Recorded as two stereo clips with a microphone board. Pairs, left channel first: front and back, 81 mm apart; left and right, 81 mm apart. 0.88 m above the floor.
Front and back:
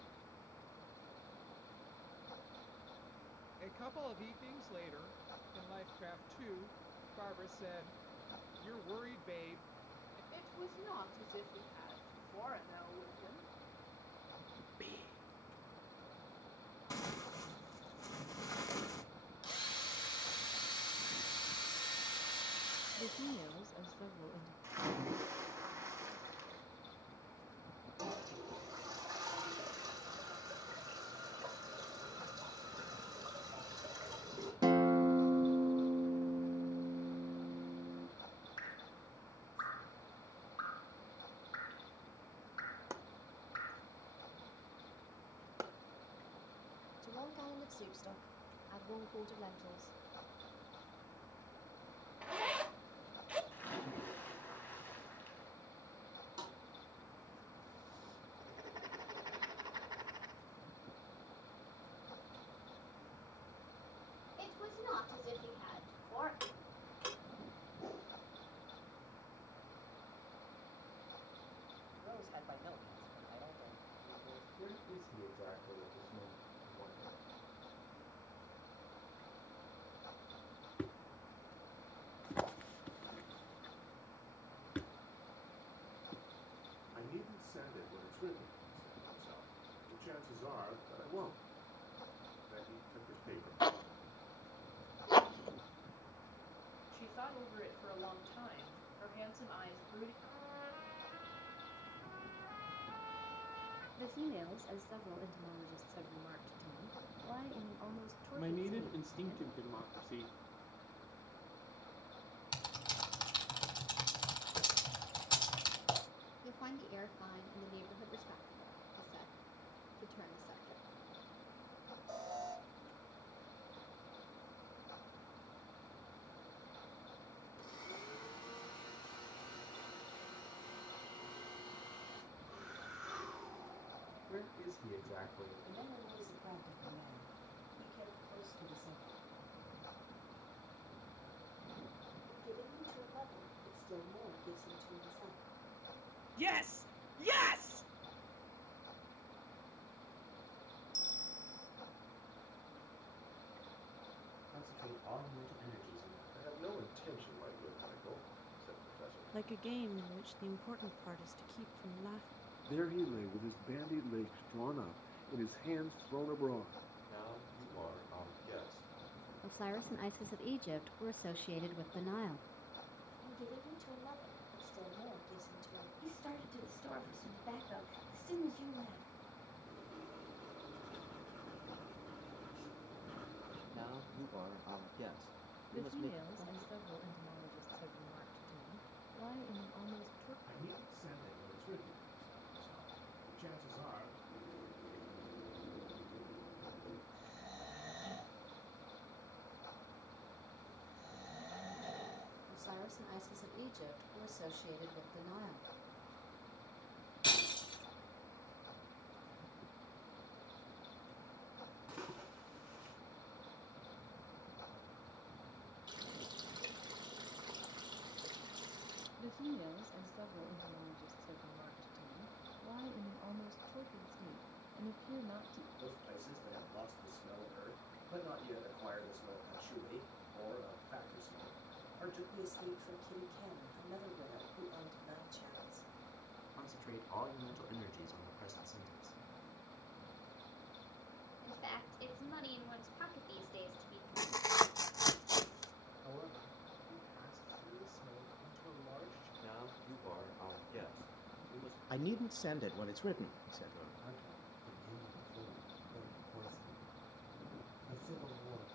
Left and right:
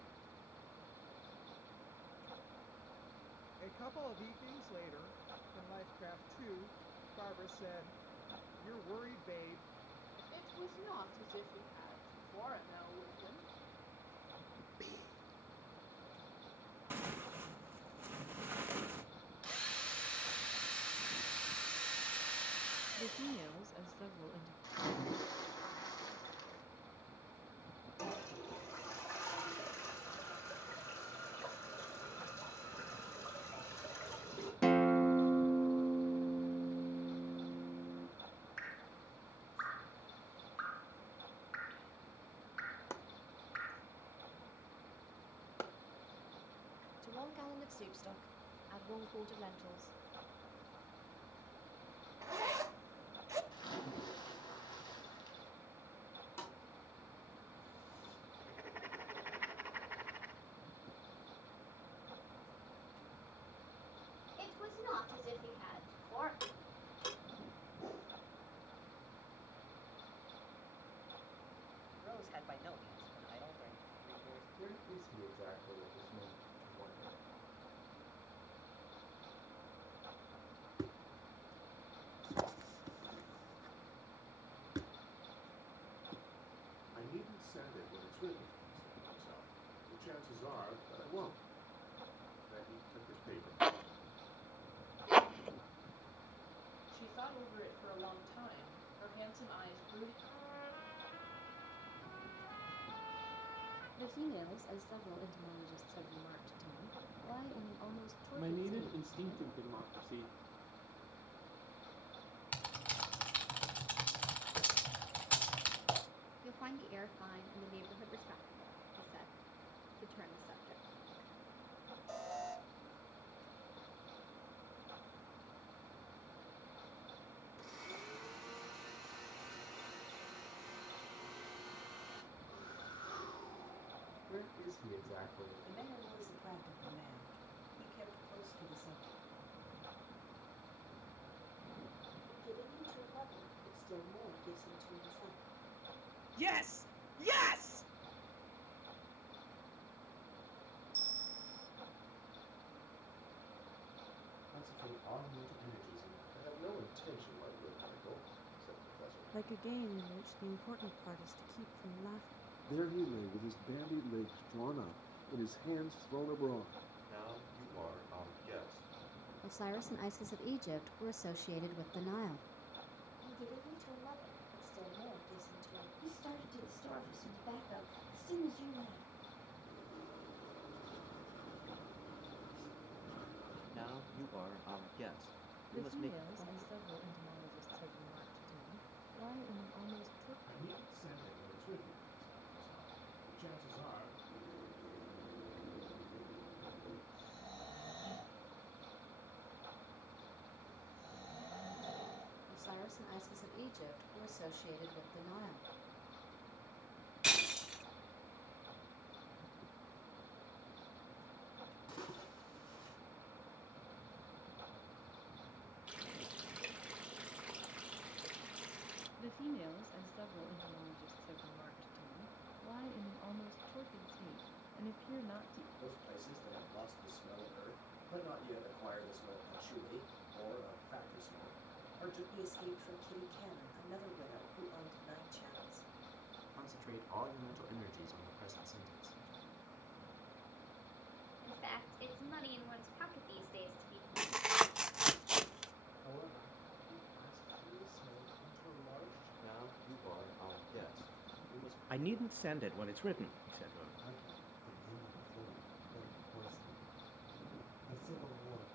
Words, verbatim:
A couple of evenings later, in Lifecraft two, Barbara said, "You're worried, babe." It was not as if we had foreigner with him. Babe. The females and several in to one gallon of soup stock, add one quart of lentils. It was not as if we had four. Rose had by no means been idle during the three years. Where is he exactly at this moment, I wonder? I needn't send it when it's written, he said to himself. The chances are that I won't. Then he took his paper. She thought over it for a long time, her handsome eyes brooding. The females, as several entomologists have remarked to me, lie in an almost torpid My native state. instinct in democracy. You'll find the air fine and the neighborhood respectable, he said, to turn the subject. Where is he exactly? The manner was a practical man. He kept close to the subject. Giving him to another, who still more gives him to himself. Yes! Yes! Concentrate all mental energies on it. I have no intention, my dear Michael, said the professor. Like a game in which the important part is to keep from laughing. There he lay with his bandy legs drawn up and his hands thrown abroad. Now you are our guest. Osiris and Isis of Egypt were associated with the Nile. And giving him to another, who still more gives him to him. He started to the store for some tobacco as soon as you left. Now you are our guest. We the females, as several entomologists have remarked to me, lie in an almost tor- I needn't send it when it's written, he said to himself. The chances are... Osiris and Isis of Egypt were associated with the Nile. The females, as several entomologists have remarked to me, lie in an almost torpid state and appear not to... Those places that have lost the smell of earth, but not yet acquired the smell of patchouli or of factory smoke, are gently escaped from Kitty Cannon, another widow who owned nine channels. Concentrate all your mental energies on the present sentence. In fact, it's money in one's pocket these days to be... However, he passed through the smoke into a large... Now you are our guest. We must... I needn't send it when it's written, he said to him. Michael, the game of the floor, then poison. The civil war.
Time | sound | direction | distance
3.6 | a woman speaking | 95° left | 0.6 m
10.3 | a woman speaking | 50° left | 2.0 m
14.8 | whispering | 125° right | 0.7 m
16.9 | tearing paper | 30° right | 1.3 m
19.4 | a drill | 15° left | 2.5 m
23.0 | a woman speaking | 5° left | 0.8 m
24.6 | a splash | 125° left | 2.5 m
28.0 | a toilet flushing | 145° left | 4 m
34.6 | a guitar | 170° left | 1.3 m
38.6 | dripping | 10° left | 2 m
42.9 | chopping | 145° left | 1.3 m
47.0 | a woman speaking | 10° left | 1.6 m
52.2 | a zipper | 110° right | 1.1 m
53.5 | a splash | 65° left | 3 m
56.4 | a thud | 150° left | 5 m
58.4 | writing | 155° right | 1.7 m
64.4 | a woman speaking | 25° left | 6 m
66.4 | ticking | 110° left | 6 m
67.8 | a whoosh | 40° left | 3.5 m
72.0 | a man speaking | 170° right | 2 m
74.6 | a man speaking | 15° left | 5 m
80.8 | a thud | 70° right | 1.2 m
86.9 | a man speaking | 120° left | 9 m
93.6 | a zipper | 10° right | 0.7 m
96.9 | a woman speaking | 55° left | 5 m
100.2 | a trumpet | 125° left | 9 m
104.0 | a woman speaking | 120° left | 1.9 m
108.3 | a man speaking | 50° right | 1.6 m
112.5 | typing on a keyboard | 20° left | 1.9 m
116.4 | a woman speaking | 20° right | 2 m
122.1 | an alarm | 175° right | 2.5 m
127.6 | a blender | straight ahead | 4 m
132.3 | a whoosh | 100° left | 2 m
134.3 | a man speaking | 50° left | 4 m
135.7 | a woman speaking | 160° left | 7 m
142.3 | a woman speaking | 115° left | 9 m
146.4 | a shout | 130° right | 1.0 m
150.9 | a bell | 30° right | 1.5 m
154.5 | a man speaking | 110° left | 7 m
156.3 | a man speaking | 75° left | 3.5 m
159.3 | a woman speaking | 85° left | 0.7 m
162.7 | a man speaking | 65° left | 1.4 m
167.1 | a man speaking | 25° right | 5 m
169.4 | a woman speaking | 60° left | 0.9 m
173.2 | a woman speaking | 35° left | 5 m
176.0 | a woman speaking | 75° left | 6.5 m
179.7 | writing | 100° left | 3.5 m
183.7 | a man speaking | 175° left | 0.9 m
185.7 | a woman speaking | 50° right | 1.2 m
190.5 | a man speaking | 115° left | 6.5 m
194.3 | a sliding door | 40° left | 6.5 m
197.1 | snoring | 105° left | 7.5 m
202.5 | a woman speaking | 135° left | 3.5 m
207.2 | breaking glass | 10° right | 1.3 m
211.9 | a splash | 110° left | 8 m
215.9 | a running tap | 165° right | 0.8 m
219.2 | a woman speaking | 160° left | 1.9 m
225.8 | a man speaking | 115° left | 9.5 m
232.3 | a woman speaking | 145° left | 5 m
236.6 | a man speaking | 40° right | 3.5 m
241.4 | a woman speaking | 25° left | 3 m
244.2 | tearing paper | 10° right | 0.6 m
246.0 | a man speaking | 95° left | 4.5 m
249.4 | a man speaking | 60° left | 3 m
251.9 | a man speaking | 25° right | 0.9 m
254.0 | a man speaking | 115° left | 5 m